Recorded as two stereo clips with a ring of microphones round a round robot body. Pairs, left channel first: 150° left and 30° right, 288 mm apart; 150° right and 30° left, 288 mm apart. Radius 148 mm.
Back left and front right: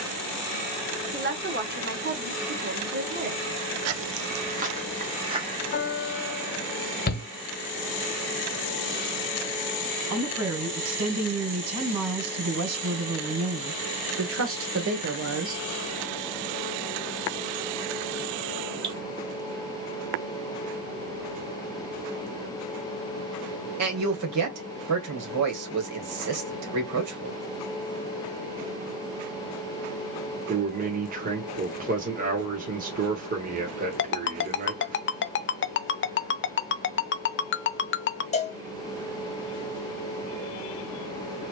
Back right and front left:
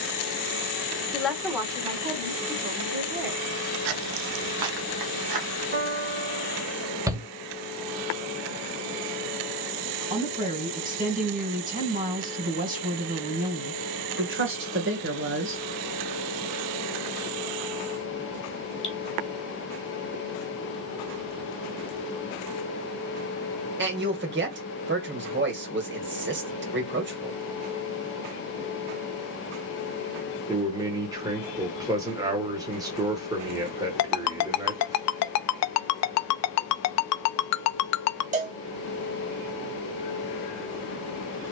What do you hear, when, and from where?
1.1 s a woman speaking: 65° right, 1.4 m; by 3.4 s 15° left, 1.6 m
3.9 s footsteps: straight ahead, 0.6 m; by 5.6 s 45° left, 1.6 m
5.7 s a piano: 90° left, 1.0 m
7.1 s a shout: 105° left, 1.1 m
10.1 s a woman speaking: 25° right, 2.5 m
14.2 s a woman speaking: 5° right, 1.3 m
18.8 s dripping: 80° right, 1.9 m
23.8 s a man speaking: 15° right, 2 m
30.5 s a man speaking: 30° right, 1.4 m
34.0 s a ringtone: 165° right, 0.5 m
38.3 s a cowbell: 90° left, 1.1 m